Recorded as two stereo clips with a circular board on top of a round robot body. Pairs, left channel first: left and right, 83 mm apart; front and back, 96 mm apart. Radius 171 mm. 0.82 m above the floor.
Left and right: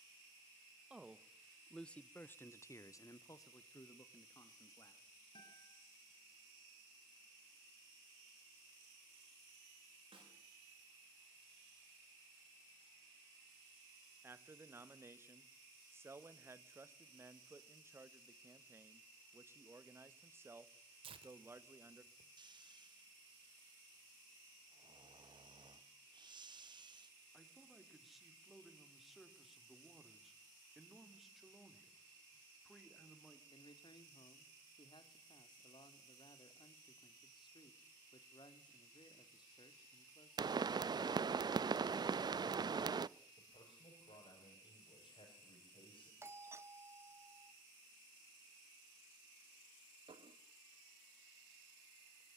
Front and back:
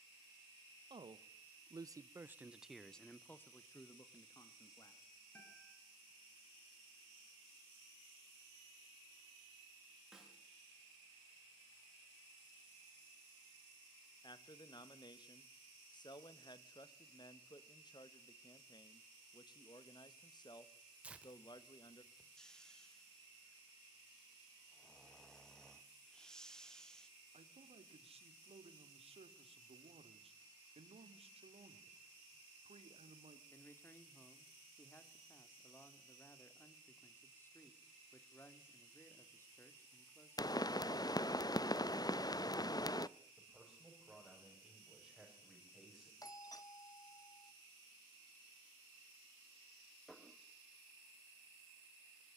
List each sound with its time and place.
0.9 s a man speaking: 170° right, 1.6 m; by 5.0 s 45° left, 2.5 m
5.3 s a guitar: 70° left, 6 m
10.1 s a snare drum: 95° right, 7.5 m
14.2 s a man speaking: 35° right, 1.7 m
21.0 s tearing paper: 100° right, 1.0 m
22.4 s snoring: 85° right, 1.7 m
27.3 s a man speaking: straight behind, 2.5 m
33.5 s a man speaking: 65° left, 2.5 m
40.4 s a pop: 50° right, 0.5 m
43.4 s a man speaking: 85° left, 6.5 m
46.2 s a doorbell: 40° right, 1.2 m
50.1 s dishes clattering: 90° right, 1.3 m